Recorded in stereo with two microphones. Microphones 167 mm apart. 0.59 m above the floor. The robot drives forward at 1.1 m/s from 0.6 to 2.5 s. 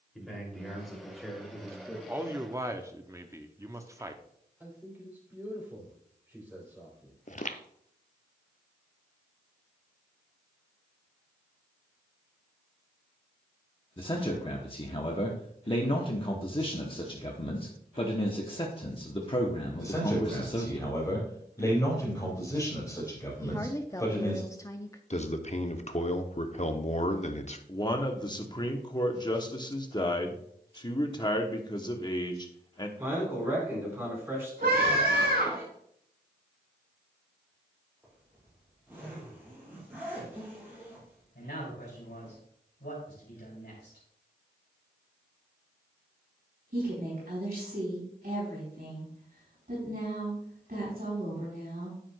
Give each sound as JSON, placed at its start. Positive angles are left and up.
{"t": 0.1, "sound": "a man speaking", "side_deg": 0, "distance_m": 3.0}
{"t": 2.1, "sound": "a man speaking", "side_deg": -10, "distance_m": 1.1}
{"t": 4.6, "sound": "a man speaking", "side_deg": -10, "distance_m": 3.5}
{"t": 7.3, "sound": "footsteps", "side_deg": 50, "distance_m": 0.8}
{"t": 14.0, "sound": "a man speaking", "side_deg": 30, "distance_m": 1.0}
{"t": 19.8, "sound": "a man speaking", "side_deg": 20, "distance_m": 4.0}
{"t": 23.4, "sound": "a woman speaking", "side_deg": 20, "distance_m": 0.6}
{"t": 25.1, "sound": "a man speaking", "side_deg": 40, "distance_m": 0.9}
{"t": 27.7, "sound": "a man speaking", "side_deg": 25, "distance_m": 1.0}
{"t": 33.0, "sound": "a man speaking", "side_deg": -15, "distance_m": 5.0}
{"t": 34.6, "sound": "a scream", "side_deg": -70, "distance_m": 5.5}
{"t": 38.0, "sound": "a zipper", "side_deg": -10, "distance_m": 4.5}
{"t": 41.4, "sound": "a man speaking", "side_deg": 75, "distance_m": 3.5}
{"t": 46.7, "sound": "a woman speaking", "side_deg": -60, "distance_m": 4.5}